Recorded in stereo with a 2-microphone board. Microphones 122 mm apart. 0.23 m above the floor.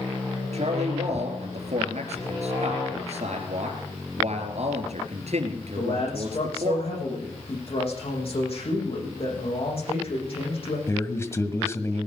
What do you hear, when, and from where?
0.5 s a man speaking: 65° right (ahead or behind), 3.5 m
5.8 s a man speaking: 50° left (ahead or behind), 9.5 m
10.9 s a man speaking: 25° left (ahead or behind), 1.6 m